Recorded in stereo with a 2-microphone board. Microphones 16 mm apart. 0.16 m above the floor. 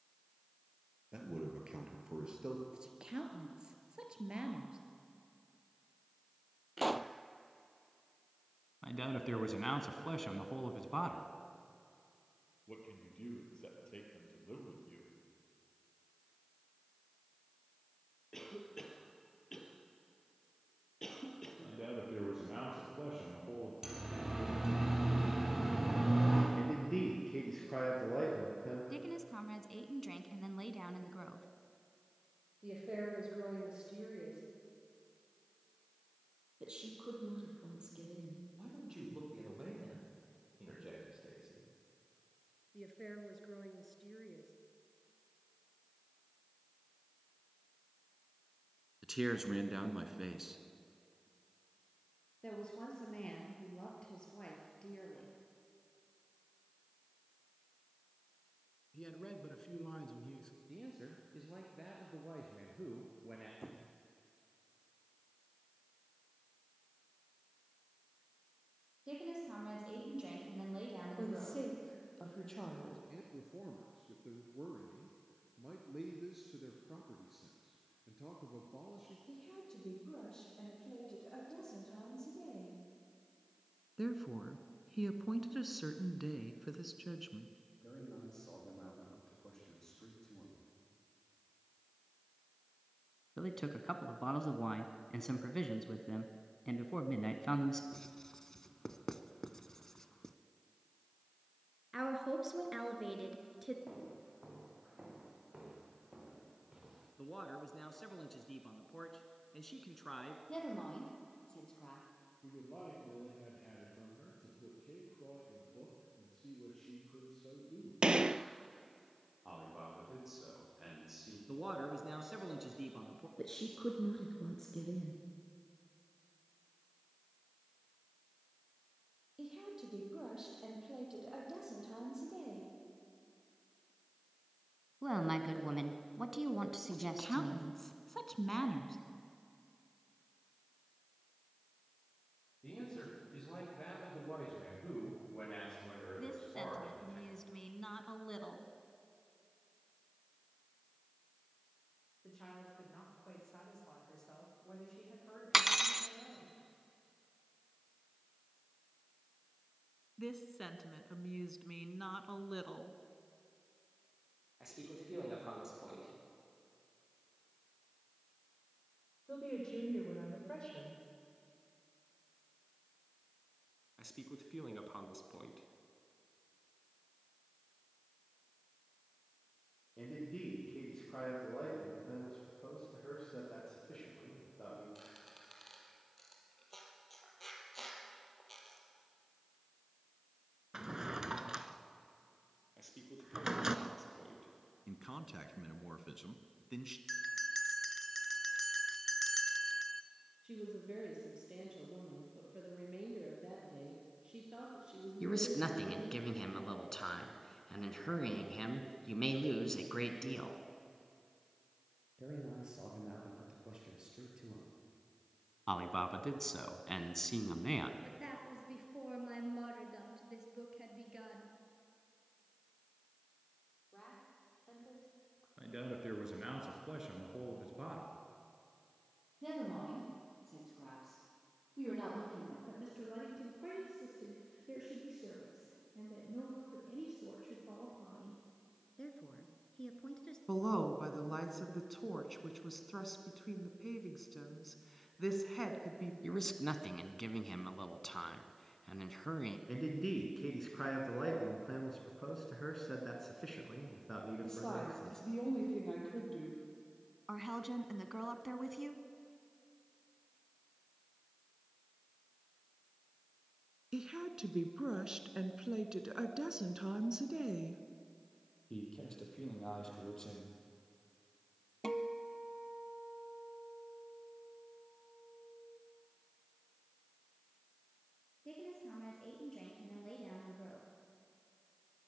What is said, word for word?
That would have accounted for his Such a countenance, such manners. I doubt if there was an ounce of flesh on the whole of his body. What can you do except take them to live with you? I doubt if there was an ounce of flesh on the whole of And indeed, Katie's cry of delight when Pym Dick and his comrades ate and drank and then lay down in the grove. The affair was growing mysterious. But she could not at once get in. Why don't you look the other way then? Interjected Stacy. The affair was growing mysterious. The tears ran down my face. There was once a man who loved his wife dearly. He had read but a few lines when he... Ex- the answer is like that of the wise man who, when at... Dick and his comrades ate and drank and then lay down in the grove. For the sake of her child. And reformers, if there were any, might lay this to their property sense and talk of abolishing... He had to be brushed and inflated a dozen times a day. Therefore, he appointed a certain day for this judgment. Very nice saw them out and put the question straight to him. Billy took a couple of bottles of wine and some provisions with them, and before midnight found them... Our hopes went elevated to... The water was now several inches deep on the porch, and she contrived... Never mind, said Scrap. He would like, Billy had had it from her, to put Kate Croy in a book and see what she could so do. Ali Baba did so, and see... The water was now several inches deep on the porch, but she could not at once get in. He had to be brushed and plated a dozen times a day. Well, my good woman, what do you want to suggest to me? Such countenance, such manners. The answer is like that of the wise man who, when asked whether it was far... This sentiment amused me not a little. The child could not quite satisfy herself whether she had heard anything or no. This sentiment amused me not a little. I speak with feeling upon this point. He'll be a junior when I'm a freshman. I speak with feeling upon this point. And indeed, Katie's cry of delight when Pym was proposed to her said that sufficiently, without me... I speak with feeling upon this point. In contact metamorphism, then she... She was a very substantial woman, but for the remainder of that day, she thought that she was... You risk nothing in giving him a little time, and in hurrying him, you may lose a great deal. Harry and I sought him out and put the question straight to him. Ali Baba did so, and seeing a man... But that was before my martyrdom to this book had begun. Wrath, Tempest? I doubt if there was an ounce of flesh on the whole of his body. Never mind, said Scraps. We are not looking now. But Mister Luddington quite insisted there should be servants, and that no work of any sort should fall upon me. Therefore, he appointed us... Below, by the lights of the torch which was thrust between the paving stones, this head could be... You risk nothing in giving him a little time, and in hurrying... And indeed, Katie's cry of delight when the plan was proposed to her said that sufficiently, without need of further effort. Besides, it's the only thing I could do. Are Helgen and the girl up there with you? He had to be brushed and plated a dozen times a day. He cast appealing eyes towards him. Dick and his comrades ate and drank and then lay down in the grove.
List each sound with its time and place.
1.1 s a man speaking: 65° right (ahead or behind), 4 m
2.7 s a woman speaking: 65° right (ahead or behind), 2.5 m
6.8 s a pop: 5° right (ahead or behind), 0.7 m
8.8 s a man speaking: 15° left (ahead or behind), 1.6 m
12.7 s a man speaking: 65° left (ahead or behind), 4 m
18.3 s a cough: 25° left (ahead or behind), 3.5 m
21.6 s a man speaking: 25° right (ahead or behind), 4 m
23.8 s a siren: 40° right (ahead or behind), 5.5 m; by 26.4 s 25° right (ahead or behind), 6 m
26.6 s a man speaking: 20° left (ahead or behind), 3.5 m
28.9 s a woman speaking: 10° left (ahead or behind), 1.5 m
32.6 s a woman speaking: 70° right (ahead or behind), 6.5 m
36.6 s a woman speaking: 70° right (ahead or behind), 5 m
38.5 s a man speaking: 50° right (ahead or behind), 6.5 m
42.7 s a woman speaking: 10° left (ahead or behind), 2 m
49.0 s a man speaking: 25° right (ahead or behind), 1.6 m
52.4 s a woman speaking: 65° left (ahead or behind), 3.5 m
58.9 s a man speaking: 40° left (ahead or behind), 2.5 m
60.7 s a man speaking: 15° right (ahead or behind), 2.5 m
63.6 s a squeak: 15° left (ahead or behind), 1.4 m
69.1 s a woman speaking: 70° right (ahead or behind), 6.5 m
71.2 s a woman speaking: 35° left (ahead or behind), 4.5 m
73.1 s a man speaking: 15° right (ahead or behind), 2 m
79.3 s a woman speaking: 40° left (ahead or behind), 6 m
84.0 s a woman speaking: 10° right (ahead or behind), 1.4 m
87.8 s a man speaking: 35° left (ahead or behind), 7 m
93.4 s a man speaking: 25° left (ahead or behind), 1.1 m
97.9 s writing: 30° left (ahead or behind), 0.8 m
101.9 s a woman speaking: 15° right (ahead or behind), 2.5 m
103.9 s footsteps: 35° right (ahead or behind), 6 m; by 107.1 s 50° right (ahead or behind), 7 m
107.2 s a man speaking: 10° left (ahead or behind), 1.5 m
110.5 s a woman speaking: 50° left (ahead or behind), 4.5 m
112.4 s a man speaking: 20° left (ahead or behind), 4.5 m
118.0 s a gunshot: 80° right, 0.7 m
119.5 s a man speaking: 20° right (ahead or behind), 8 m
121.5 s a man speaking: 20° right (ahead or behind), 1.7 m
123.4 s a woman speaking: 25° left (ahead or behind), 2 m
129.4 s a woman speaking: 40° right (ahead or behind), 6 m
135.0 s a woman speaking: 15° right (ahead or behind), 1.4 m
136.9 s a woman speaking: 15° left (ahead or behind), 1.7 m
142.6 s a man speaking: 50° left (ahead or behind), 8 m
146.2 s a woman speaking: 25° left (ahead or behind), 1.7 m
152.2 s a woman speaking: 35° left (ahead or behind), 7.5 m
155.5 s cutlery clinking: 25° right (ahead or behind), 0.6 m
160.2 s a woman speaking: 5° left (ahead or behind), 1.2 m
164.6 s a man speaking: 25° right (ahead or behind), 8.5 m
169.3 s a woman speaking: 55° left (ahead or behind), 8 m
174.0 s a man speaking: 5° right (ahead or behind), 1.7 m
180.0 s a man speaking: 50° left (ahead or behind), 6 m
184.9 s a squeak: 10° left (ahead or behind), 3.5 m
190.7 s a drawer: 40° right (ahead or behind), 1.1 m
192.8 s a man speaking: centre (ahead or behind), 5 m
194.9 s a man speaking: 20° right (ahead or behind), 1.4 m
197.1 s a bell: 15° left (ahead or behind), 0.9 m
200.4 s a woman speaking: 70° right (ahead or behind), 3.5 m
205.2 s a man speaking: 25° left (ahead or behind), 2 m
212.2 s a man speaking: 65° right (ahead or behind), 4 m
215.7 s a man speaking: 20° left (ahead or behind), 1.4 m
218.0 s a woman speaking: 40° right (ahead or behind), 3.5 m
223.9 s a woman speaking: 40° left (ahead or behind), 7.5 m
225.6 s a man speaking: 35° right (ahead or behind), 2.5 m
229.4 s a woman speaking: 10° right (ahead or behind), 5.5 m
232.7 s a woman speaking: 35° right (ahead or behind), 4 m
239.0 s a woman speaking: 45° left (ahead or behind), 2 m
240.5 s a woman speaking: 5° left (ahead or behind), 1.8 m
246.2 s a man speaking: 15° left (ahead or behind), 1.2 m
249.7 s a man speaking: 10° left (ahead or behind), 2 m
254.4 s a woman speaking: 40° left (ahead or behind), 5.5 m
257.3 s a woman speaking: 5° right (ahead or behind), 1.3 m
263.9 s a woman speaking: 45° right (ahead or behind), 1.4 m
268.7 s a man speaking: 45° left (ahead or behind), 4.5 m
271.8 s a guitar: 25° left (ahead or behind), 1.1 m
278.4 s a woman speaking: 45° left (ahead or behind), 3.5 m